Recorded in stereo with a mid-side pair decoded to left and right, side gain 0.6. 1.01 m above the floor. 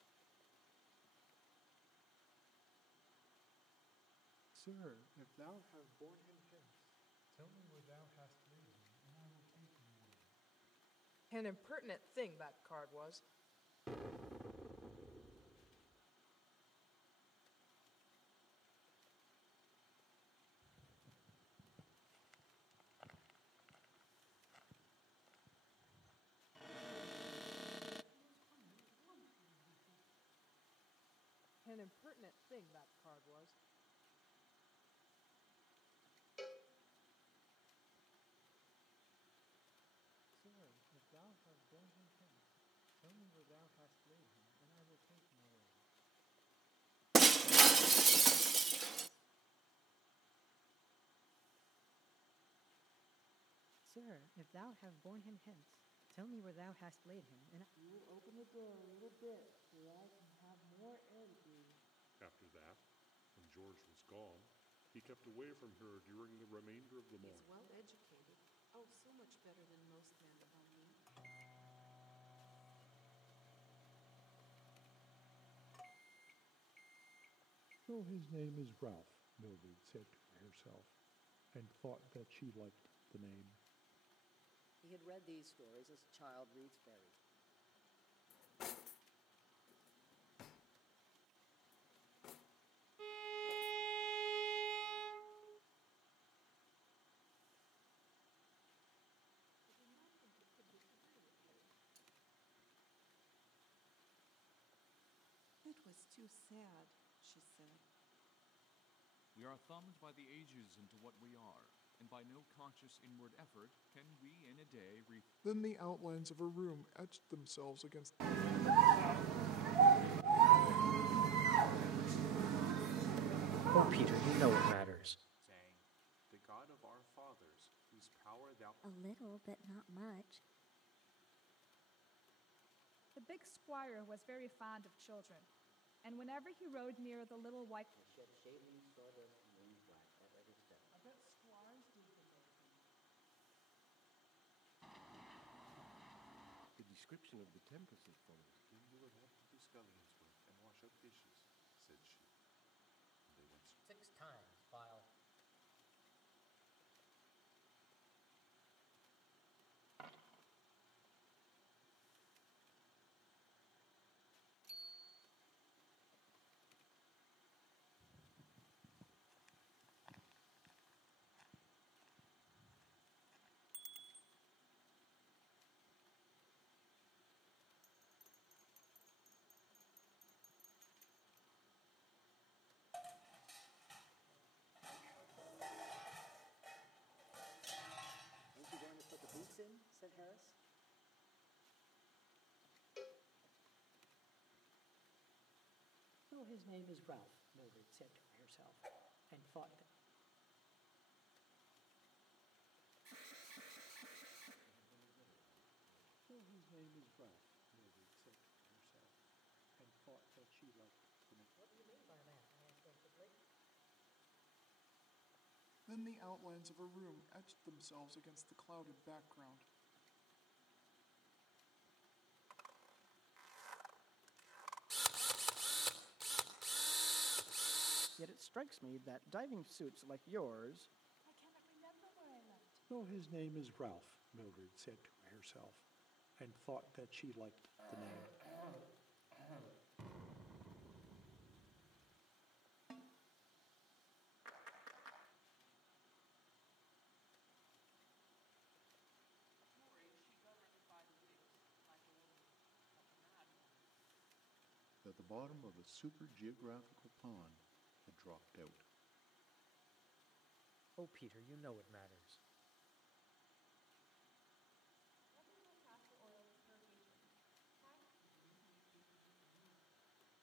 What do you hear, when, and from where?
4.5 s a man speaking: 65° right, 0.8 m; by 10.3 s 20° right, 7.5 m
11.3 s a woman speaking: 5° left, 1.1 m
13.9 s an explosion: 20° right, 1.8 m
20.6 s footsteps: 15° right, 3.5 m
26.6 s a cupboard door: 5° right, 1.0 m
28.1 s a man speaking: 15° right, 5 m
31.6 s a woman speaking: 25° left, 0.6 m
36.4 s a cowbell: straight ahead, 1.8 m
40.4 s a man speaking: 5° right, 1.8 m
47.1 s breaking glass: 35° right, 0.8 m
53.9 s a man speaking: 30° right, 0.6 m
57.8 s a woman speaking: 60° right, 3 m
62.2 s a man speaking: 15° right, 1.6 m
67.2 s a woman speaking: 65° right, 4 m
71.1 s a microwave: 5° right, 1.6 m
77.9 s a man speaking: 30° right, 0.6 m
84.8 s a man speaking: 15° right, 1.1 m
88.3 s cutlery clinking: 50° left, 0.5 m
93.0 s a violin: 55° right, 0.6 m
99.7 s a woman speaking: 65° right, 4 m
102.0 s cutlery clinking: 65° right, 3 m
105.6 s a woman speaking: 55° right, 1.5 m
109.3 s a man speaking: 40° left, 0.9 m
115.4 s a woman speaking: 30° left, 0.6 m
118.2 s a scream: 65° right, 1.0 m
123.7 s a man speaking: 65° right, 1.2 m
125.4 s a man speaking: 45° right, 2.5 m
128.8 s a woman speaking: straight ahead, 0.8 m
133.2 s a woman speaking: 20° right, 0.8 m
137.9 s a man speaking: 70° right, 3.5 m
140.9 s a woman speaking: 65° right, 6 m
144.8 s running footsteps: 15° right, 4.5 m
146.8 s a man speaking: 65° right, 0.7 m
148.7 s a man speaking: 45° right, 2.5 m
153.8 s a man speaking: 20° right, 6 m
160.0 s a dropped coin: 50° right, 2 m
164.6 s a bicycle bell: 55° right, 6.5 m
168.0 s footsteps: 10° right, 3.5 m
173.7 s a bicycle bell: 60° right, 4 m
177.8 s a bell: 35° right, 6 m
182.9 s dishes clattering: 20° right, 4 m
188.6 s a man speaking: 35° right, 3 m
193.0 s a cowbell: 10° left, 1.0 m
196.3 s a man speaking: 55° right, 2 m
198.8 s a whoosh: 5° right, 4 m
203.1 s an alarm: 70° right, 5 m
204.7 s a man speaking: 55° right, 5.5 m
206.3 s a man speaking: 35° right, 1.5 m
211.6 s a man speaking: 20° right, 4 m
215.9 s a woman speaking: straight ahead, 2 m
222.5 s a zipper: 45° right, 1.6 m
224.9 s a drill: 25° right, 3.5 m
228.2 s a man speaking: 35° right, 0.5 m
231.2 s a woman speaking: 60° right, 5 m
232.9 s a man speaking: 15° right, 1.2 m
237.8 s a cough: 45° right, 9 m
240.0 s an explosion: 25° right, 5.5 m
242.9 s a snare drum: 40° right, 4.5 m
244.4 s a clap: 65° right, 8.5 m
249.6 s a woman speaking: 40° right, 6.5 m
255.0 s a man speaking: 40° right, 1.1 m
261.0 s a man speaking: 15° right, 0.5 m
265.3 s a woman speaking: 25° right, 6.5 m
268.2 s a woman speaking: 45° right, 8.5 m